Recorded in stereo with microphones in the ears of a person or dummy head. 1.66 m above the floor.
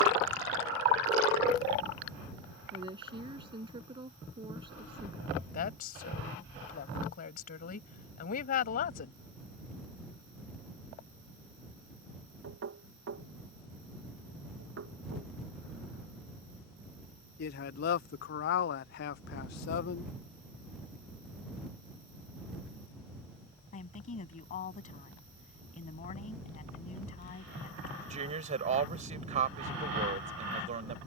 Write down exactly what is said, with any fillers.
With a sheer centripetal force of centripetal. That's so, Bluff declared sturdily, and we've had lots of... It had left the corral at half past seven. I am thinking of you all the time, in the morning and at the noontide. And at the... Juniors had all received copies of the words and had learned them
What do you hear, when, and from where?
2.7 s a woman speaking: 25° right (ahead or behind)
5.5 s a woman speaking: 55° left (ahead or behind)
12.4 s knocking: 80° right
17.4 s a man speaking: 65° left (ahead or behind)
23.7 s a woman speaking: 50° left (ahead or behind)
28.0 s a woman speaking: 35° right (ahead or behind)